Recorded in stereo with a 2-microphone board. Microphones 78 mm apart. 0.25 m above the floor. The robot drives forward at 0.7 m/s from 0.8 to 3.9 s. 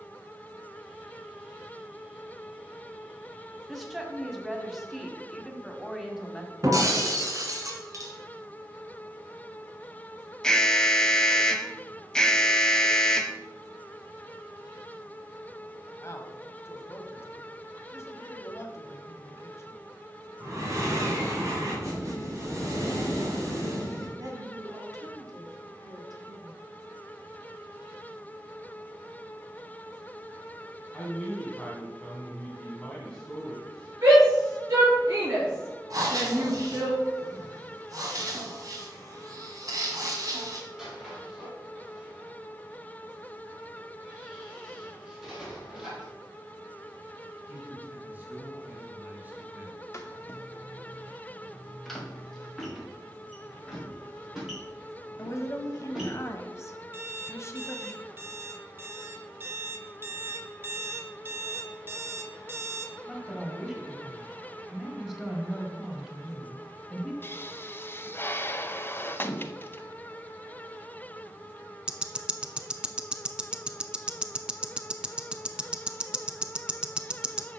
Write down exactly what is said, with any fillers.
This chutney is rather steep, even for Oriental methodology. Ow, still protesting. Isn't very reluctant when cleaning the kitchen. That would be the alternative for a tan. I knew the time would come when you'd be my stories. Mister Penis! Can you chill? Ich hätte so ein kleines Sequenz. And was it only in her eyes? Was she but... Not that I wish it to be. The man has done no harm to me, and he...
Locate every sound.
3.7 s a woman speaking: centre (ahead or behind), 1.6 m
6.6 s breaking glass: 45° right (ahead or behind), 2 m
10.4 s an alarm: 10° left (ahead or behind), 0.8 m
16.0 s a man speaking: 35° left (ahead or behind), 1.4 m
20.4 s breathing: 40° right (ahead or behind), 3 m
24.2 s a woman speaking: 55° right (ahead or behind), 2 m
30.9 s a man speaking: 10° left (ahead or behind), 1.6 m
34.0 s a shout: 40° right (ahead or behind), 5 m
35.9 s breathing: 50° right (ahead or behind), 2.5 m
40.7 s a squeak: 5° right (ahead or behind), 3.5 m
47.5 s a man speaking: 20° right (ahead or behind), 1.7 m
49.9 s footsteps: 40° left (ahead or behind), 1.0 m; by 56.2 s 10° right (ahead or behind), 5.5 m
55.2 s a woman speaking: 35° left (ahead or behind), 1.2 m
56.9 s an alarm clock: 35° right (ahead or behind), 1.2 m
63.1 s a woman speaking: 10° right (ahead or behind), 2 m
67.2 s a pop: 30° left (ahead or behind), 0.6 m
71.9 s ticking: 15° right (ahead or behind), 0.6 m